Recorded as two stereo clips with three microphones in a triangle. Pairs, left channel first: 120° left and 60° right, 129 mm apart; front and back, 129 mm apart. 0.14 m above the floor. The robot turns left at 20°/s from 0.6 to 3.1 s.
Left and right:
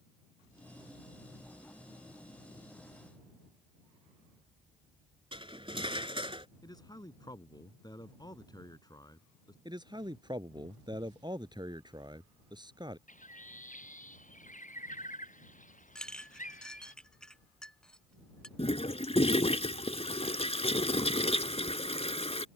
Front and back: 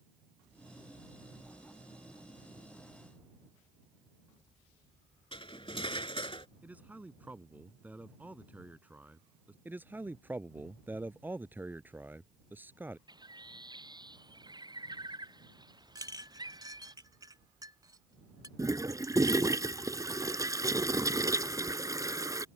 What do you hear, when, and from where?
5.3 s cutlery clinking: 30° right
6.6 s a man speaking: 115° left
9.7 s a man speaking: 110° right
13.1 s a bird: 125° left
15.9 s a clink: 160° right
18.6 s a toilet flushing: 125° left